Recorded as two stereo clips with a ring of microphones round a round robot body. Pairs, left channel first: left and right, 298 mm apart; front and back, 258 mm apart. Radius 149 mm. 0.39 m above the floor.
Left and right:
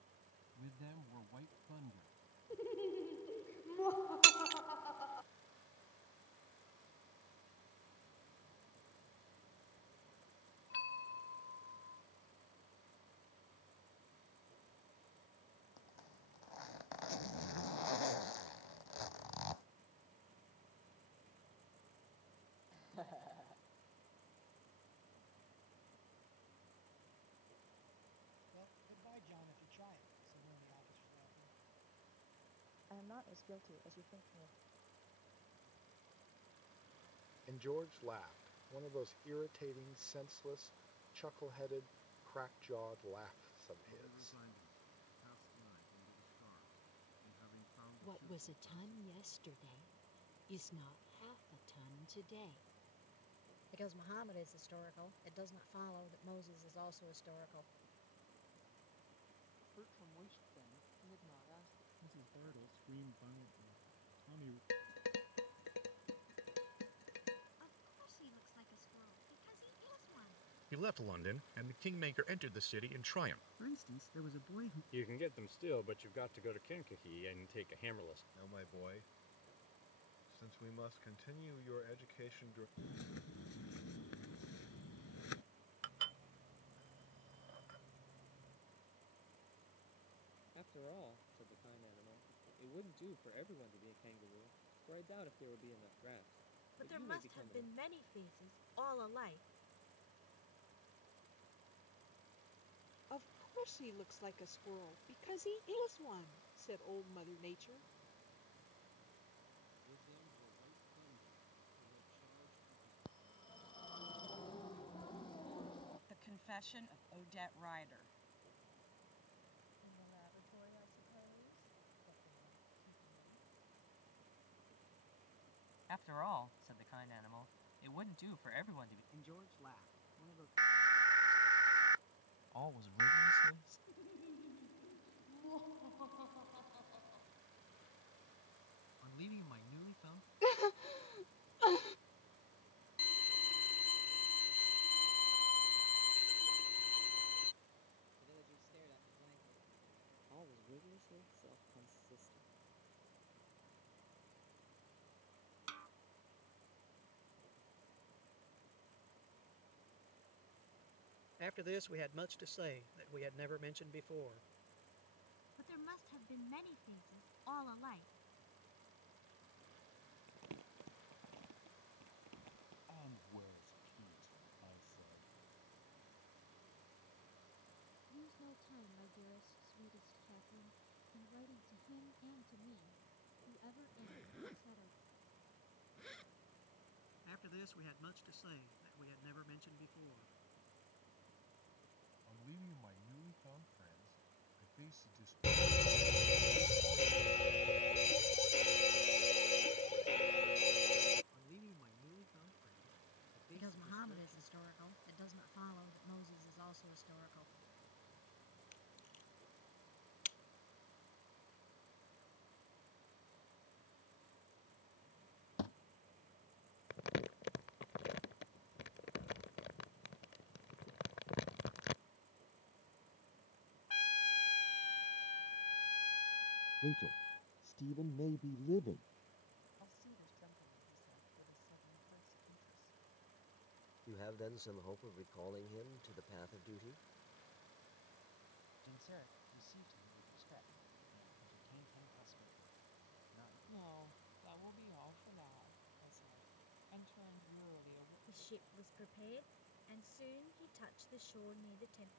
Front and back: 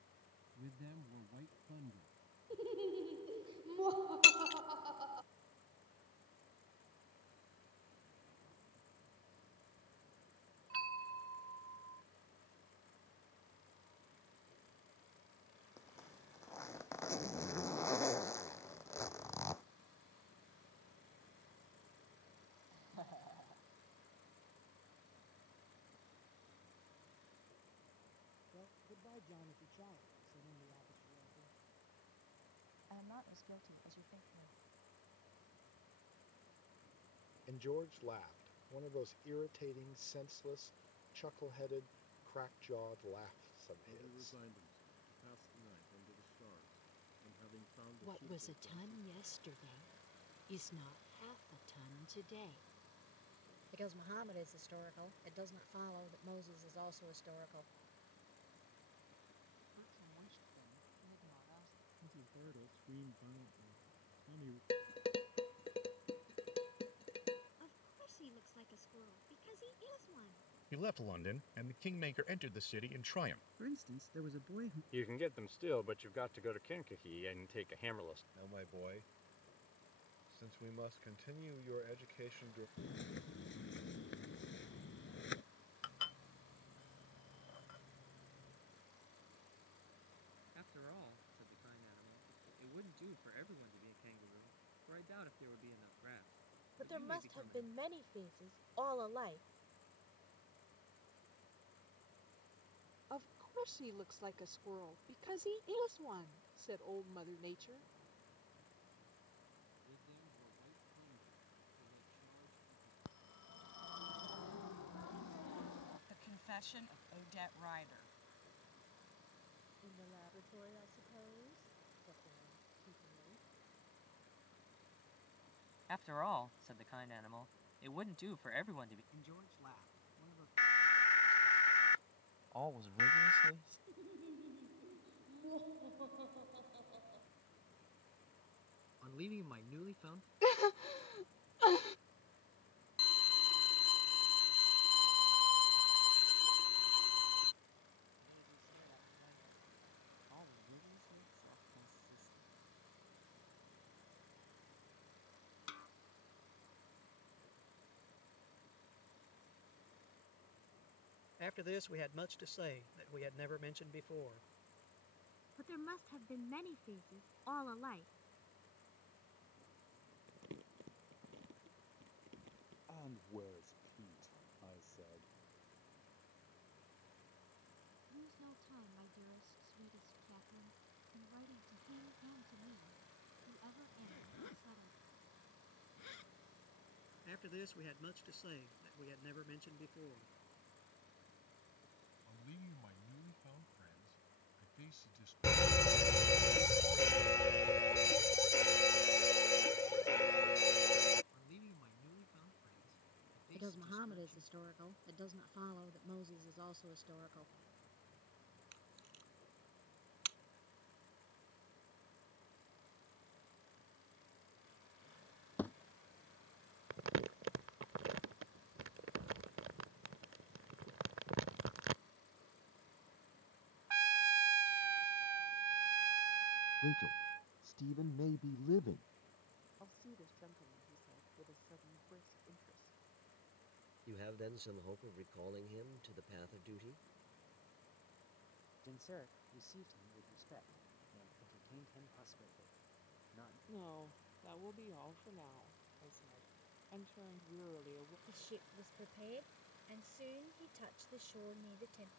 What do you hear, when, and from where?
0.6 s a man speaking: 125° right
2.5 s laughter: 160° left
4.2 s breaking glass: 65° right
10.7 s a bell: 145° left
15.8 s a zipper: 80° left
22.7 s laughter: straight behind
28.5 s a man speaking: 80° right
32.9 s a woman speaking: 170° right
37.5 s a man speaking: 5° right
43.9 s a man speaking: 65° left
48.0 s a woman speaking: 40° left
53.7 s a woman speaking: 140° left
59.8 s a woman speaking: 175° left
62.0 s a man speaking: 130° right
64.7 s dishes clattering: 70° left
67.6 s a woman speaking: 65° left
70.7 s a man speaking: 55° right
73.6 s a man speaking: 135° left
74.9 s a man speaking: 80° left
78.3 s a man speaking: 135° left
82.8 s a bird: 45° left
85.8 s dishes clattering: 40° right
90.5 s a man speaking: 160° left
96.8 s a woman speaking: 110° left
103.1 s a woman speaking: 130° left
109.8 s a man speaking: 135° right
113.0 s a phone ringing: 15° left
116.1 s a woman speaking: 5° left
119.8 s a woman speaking: 90° left
125.9 s a man speaking: 90° left
129.1 s a man speaking: 5° left
130.6 s an alarm: 30° right
132.5 s a man speaking: 95° left
133.9 s laughter: 130° left
139.0 s a man speaking: 95° left
140.4 s a gasp: 40° left
143.0 s a violin: 25° left
148.2 s a man speaking: 145° right
150.3 s a man speaking: 160° right
155.7 s a snare drum: 50° right
161.4 s a man speaking: 45° right
165.6 s a woman speaking: 85° left
170.3 s crumpling: 125° right
172.9 s a man speaking: 80° left
178.1 s a woman speaking: 150° left
183.9 s a zipper: straight ahead
187.2 s a man speaking: 55° left
192.3 s a man speaking: 10° right
195.4 s a fire alarm: 60° left
201.3 s a man speaking: 5° left
203.5 s a woman speaking: 110° left
208.7 s a camera shutter: 155° left
215.6 s a thud: 85° left
216.9 s crumpling: 145° left
223.9 s a trumpet: 160° left
226.8 s a man speaking: 20° left
229.8 s a woman speaking: 85° left
234.1 s a man speaking: 160° left
238.8 s a man speaking: 80° left
243.7 s a woman speaking: 85° left
248.3 s a woman speaking: 130° left